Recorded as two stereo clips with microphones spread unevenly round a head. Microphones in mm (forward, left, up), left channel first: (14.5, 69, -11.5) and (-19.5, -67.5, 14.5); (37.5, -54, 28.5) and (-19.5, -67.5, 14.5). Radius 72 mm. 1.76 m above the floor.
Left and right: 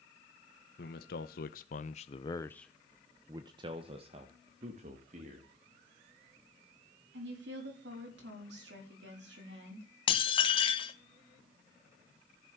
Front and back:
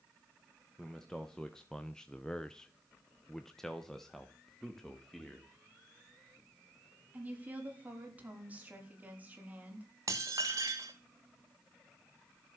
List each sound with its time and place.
0.8 s a man speaking: 90° left, 1.4 m; by 5.5 s 70° right, 2.5 m
7.1 s a woman speaking: 105° right, 5.5 m
10.1 s dishes clattering: 130° left, 1.2 m